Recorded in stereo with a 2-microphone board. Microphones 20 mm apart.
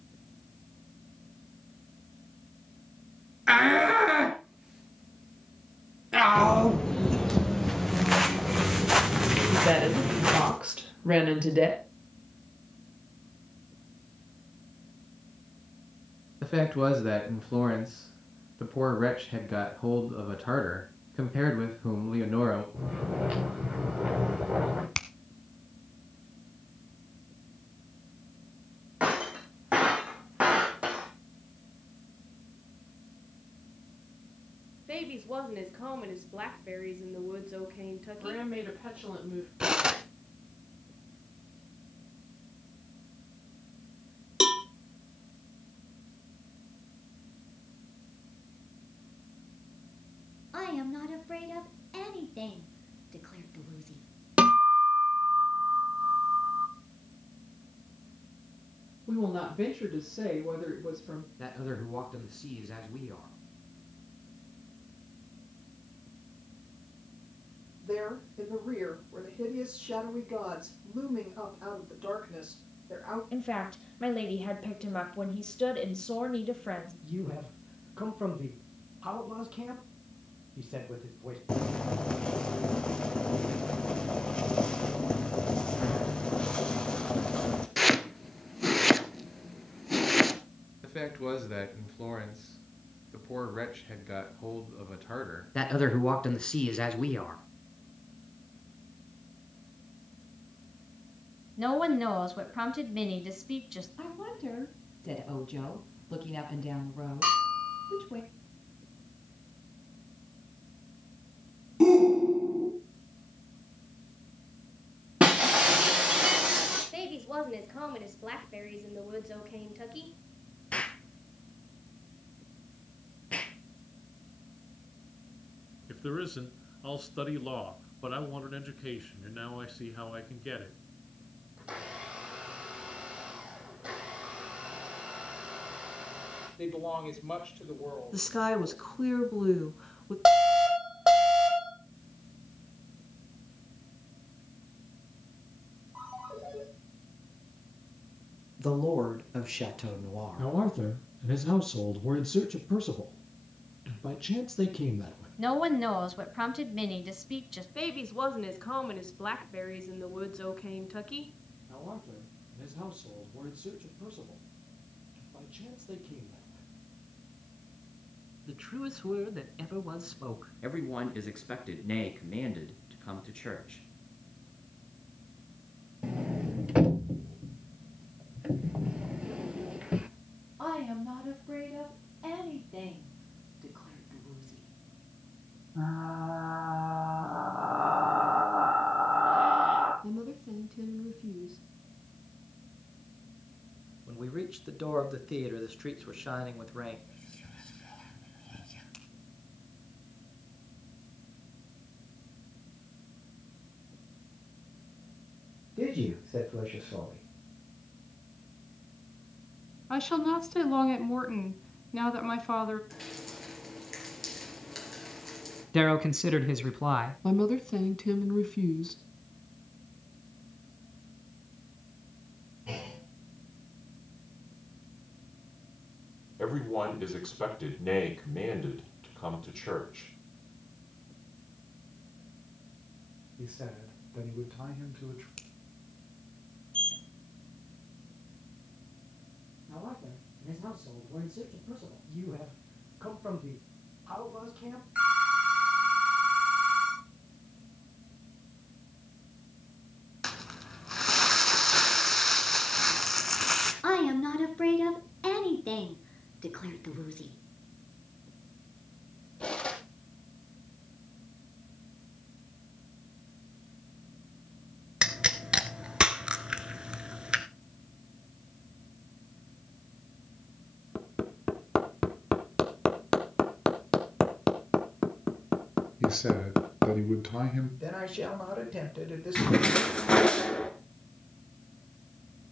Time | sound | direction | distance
3.5 | a shout | 35° right (ahead or behind) | 3 m
6.3 | footsteps | 35° left (ahead or behind) | 3 m
9.5 | a woman speaking | 60° right (ahead or behind) | 3 m
16.4 | a man speaking | 20° right (ahead or behind) | 1.8 m
22.7 | snoring | 75° right (ahead or behind) | 10 m
24.9 | a finger snap | 30° left (ahead or behind) | 0.9 m
29.0 | breaking glass | 80° right | 4.5 m
34.9 | a woman speaking | 65° right (ahead or behind) | 2.5 m
38.2 | a woman speaking | 85° right | 9.5 m
39.6 | cutlery clinking | 40° right (ahead or behind) | 1.2 m
44.4 | a cowbell | 20° right (ahead or behind) | 0.5 m
50.5 | a woman speaking | 20° left (ahead or behind) | 2.5 m
54.4 | a guitar | 75° right (ahead or behind) | 1.1 m
59.1 | a woman speaking | 35° right (ahead or behind) | 3.5 m
61.4 | a man speaking | 10° left (ahead or behind) | 2.5 m
67.8 | a woman speaking | 70° right (ahead or behind) | 7.5 m
73.3 | a woman speaking | 40° left (ahead or behind) | 3.5 m
77.0 | a man speaking | 55° right (ahead or behind) | 4.5 m
81.5 | boiling | 45° left (ahead or behind) | 1.9 m
87.8 | chopping | centre (ahead or behind) | 0.8 m
90.8 | a man speaking | centre (ahead or behind) | 3 m
95.5 | a man speaking | 40° left (ahead or behind) | 2.5 m
101.6 | a woman speaking | 20° right (ahead or behind) | 1.6 m
104.0 | a woman speaking | 50° left (ahead or behind) | 3.5 m
107.2 | a bell | 75° right (ahead or behind) | 5 m
111.8 | a shout | 30° right (ahead or behind) | 1.8 m
115.2 | breaking glass | 75° right (ahead or behind) | 7 m
116.9 | a woman speaking | 25° right (ahead or behind) | 3 m
120.7 | an explosion | 75° left (ahead or behind) | 1.3 m
125.9 | a man speaking | 10° left (ahead or behind) | 1.5 m
131.6 | a blender | 65° right (ahead or behind) | 8.5 m
136.6 | a woman speaking | 30° left (ahead or behind) | 5 m
138.1 | a woman speaking | 10° left (ahead or behind) | 2 m
140.2 | an alarm | 30° right (ahead or behind) | 5 m
145.9 | a ringtone | 80° right | 8 m
148.6 | a man speaking | 20° right (ahead or behind) | 3.5 m
150.4 | a man speaking | 15° left (ahead or behind) | 2.5 m
155.4 | a woman speaking | 15° right (ahead or behind) | 1.3 m
157.8 | a woman speaking | 40° left (ahead or behind) | 1.7 m
161.7 | a man speaking | 75° right (ahead or behind) | 6 m
168.5 | a man speaking | 40° right (ahead or behind) | 1.9 m
170.6 | a man speaking | 40° left (ahead or behind) | 1.9 m
176.0 | a sliding door | 50° right (ahead or behind) | 0.7 m
180.6 | a woman speaking | 50° right (ahead or behind) | 6 m
185.8 | frying | 70° right (ahead or behind) | 7.5 m
190.0 | a woman speaking | 35° right (ahead or behind) | 1.9 m
194.1 | a man speaking | 20° right (ahead or behind) | 2 m
197.1 | whispering | 45° left (ahead or behind) | 3 m
198.9 | a finger snap | 25° left (ahead or behind) | 4 m
205.8 | a man speaking | 75° right (ahead or behind) | 7 m
209.9 | a woman speaking | 20° left (ahead or behind) | 1.5 m
212.9 | dripping | centre (ahead or behind) | 3.5 m
215.7 | a man speaking | 20° right (ahead or behind) | 1.1 m
217.2 | a woman speaking | 25° left (ahead or behind) | 1.3 m
222.7 | a clunk | 65° right (ahead or behind) | 5 m
226.4 | a man speaking | 10° left (ahead or behind) | 4.5 m
233.4 | a man speaking | 80° right | 9 m
235.4 | a finger snap | 30° left (ahead or behind) | 1.6 m
236.7 | a sliding door | 60° left (ahead or behind) | 1.7 m
239.7 | a man speaking | 80° right | 7.5 m
242.1 | a man speaking | 70° right (ahead or behind) | 6 m
244.9 | a phone ringing | 80° right | 6 m
250.2 | crumpling | 10° left (ahead or behind) | 1.7 m
253.8 | a woman speaking | 60° left (ahead or behind) | 3 m
259.4 | cutlery clinking | 45° left (ahead or behind) | 3 m
265.0 | a pop | 45° right (ahead or behind) | 1.0 m
270.9 | hammering | 35° left (ahead or behind) | 1.1 m
276.0 | a man speaking | 40° right (ahead or behind) | 3.5 m
277.8 | a man speaking | 40° right (ahead or behind) | 5.5 m
279.4 | a splash | 45° left (ahead or behind) | 1.6 m